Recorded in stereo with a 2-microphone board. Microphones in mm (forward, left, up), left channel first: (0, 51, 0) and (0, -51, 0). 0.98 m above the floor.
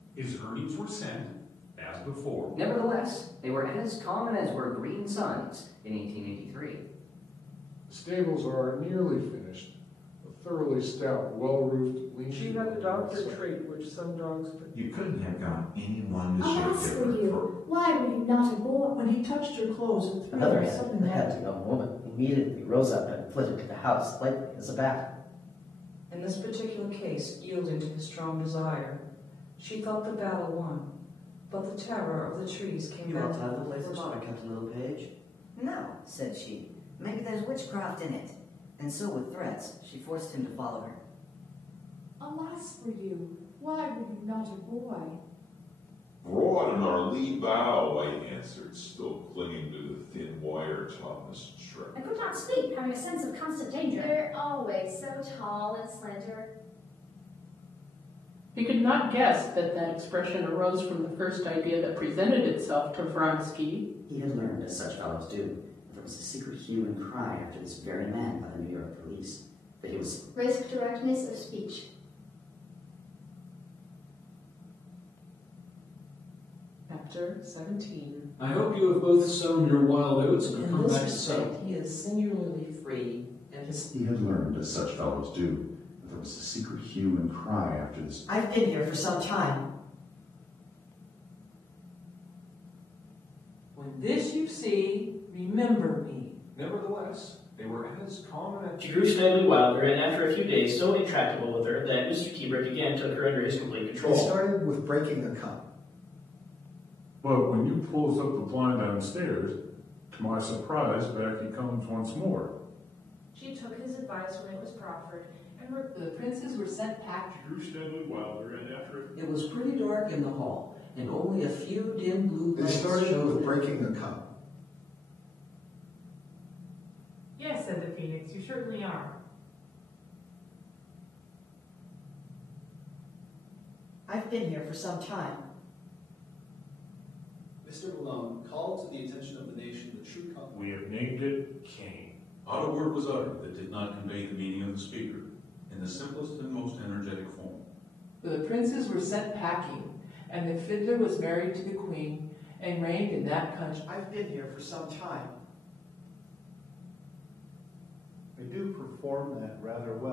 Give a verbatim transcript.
His earnings were sent as before. Nevertheless, they were as common as were Green Suns in eighteen eighty-three. The stables are nearly finished. A thoroughly stout, well-roofed, lean. She had a doctor trait which some dogs. You couldn't have got anyone to shake ask for you. Why were you not aboard when he touched your clothes with another hand? Something had to young woman immediately rose up and flitted to the house lightly as a bat. In this particular case, yielding to his strong desire, she thought the battle won, but the terror of the trees came back to the place of honor, Captain Littlepage. No, said she. Maybe there's witchcraft in it. And so with threats, she forced him to follow her. Alas for you, why were you not a boy? Broad in our lee bow, I answered, still clinging to the thin wire topmast strap. I could not sleep, having a sense of constant danger. They're always so tall and slender. He could not guess that that expression arose from the first idea that presented itself to Vronsky. He had learned, as such fellows do, that there was a secret hue and cry after this very man by the New York police. That he was... Risk directness of speech. Chapter seventeen. I hope you have both sown your wild oats and come back to settle. He is singularly free, and his... He had learned, as such fellows do, that there was a secret hue and cry after this... I've been here for some time. When this you see, remember me. Nevertheless, they were as common as... She grew steadily wilder, and after a few days so intractable with her that Mister Tebrick again took her under his complete control. He started with breaking the cup. But when you pulls up the blind downstairs, to my surprise, back he comes once more. She took his advice when it was proffered, and the princes were sent back. She grew steadily wilder, and after... It was pretty dark in the hall, and only a few dim blue lights. It started with breaking the cup. Yes, said the Phoenix, you certainly are. I've been here for some time. Mister Malone called to the attention of the nation the true company. We have named it Cain. Not a word was uttered that did not convey the meaning of the speaker in the simplest and most energetic form. The princes were sent packing, and the fiddler was married to the queen and reigned in that country. I've been here for some time. I do perform that rather well.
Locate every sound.
0.2 s a man speaking: 40° left (ahead or behind), 1.1 m; by 2.5 s 30° left (ahead or behind), 1.4 m
2.5 s a man speaking: 25° right (ahead or behind), 0.8 m
7.9 s a man speaking: 65° left (ahead or behind), 1.0 m
12.3 s a woman speaking: 65° left (ahead or behind), 0.9 m
14.7 s a man speaking: 40° left (ahead or behind), 1.5 m
16.4 s a woman speaking: 75° left (ahead or behind), 1.0 m
19.0 s a woman speaking: 45° left (ahead or behind), 1.8 m
20.3 s a man speaking: 30° left (ahead or behind), 0.6 m
26.1 s a woman speaking: 40° left (ahead or behind), 1.5 m
33.1 s a man speaking: 20° right (ahead or behind), 0.8 m
35.6 s a man speaking: 25° left (ahead or behind), 0.5 m
42.2 s a woman speaking: 45° right (ahead or behind), 0.6 m
46.2 s a man speaking: 50° left (ahead or behind), 1.5 m
52.0 s a woman speaking: 60° right (ahead or behind), 0.9 m
54.0 s a woman speaking: 25° left (ahead or behind), 1.7 m
58.6 s a woman speaking: 25° right (ahead or behind), 0.7 m
64.1 s a man speaking: 45° right (ahead or behind), 0.7 m
70.3 s a woman speaking: 45° left (ahead or behind), 1.7 m
76.9 s a woman speaking: 40° right (ahead or behind), 0.5 m
78.4 s a man speaking: 35° left (ahead or behind), 0.9 m
80.4 s a woman speaking: 5° left (ahead or behind), 1.4 m
83.9 s a man speaking: 65° right (ahead or behind), 0.6 m
88.3 s a man speaking: 40° left (ahead or behind), 1.8 m
93.8 s a woman speaking: 40° left (ahead or behind), 1.4 m
96.5 s a man speaking: 35° left (ahead or behind), 1.3 m
98.8 s a man speaking: 60° left (ahead or behind), 1.4 m
104.0 s a man speaking: 20° right (ahead or behind), 0.5 m
107.2 s a man speaking: 30° right (ahead or behind), 0.6 m
113.3 s a woman speaking: 5° left (ahead or behind), 0.9 m
115.9 s a woman speaking: 40° left (ahead or behind), 1.6 m
117.3 s a man speaking: 20° right (ahead or behind), 1.8 m
119.2 s a woman speaking: 40° left (ahead or behind), 1.0 m
122.6 s a man speaking: 75° left (ahead or behind), 0.9 m
127.4 s a woman speaking: 50° left (ahead or behind), 1.7 m
134.1 s a man speaking: 15° left (ahead or behind), 0.6 m
137.6 s a man speaking: 50° left (ahead or behind), 1.2 m
140.5 s a man speaking: 60° left (ahead or behind), 0.8 m
142.4 s a man speaking: 35° left (ahead or behind), 1.6 m
148.2 s a woman speaking: 45° left (ahead or behind), 1.2 m
153.9 s a man speaking: 20° right (ahead or behind), 0.9 m
158.4 s a man speaking: 30° right (ahead or behind), 0.5 m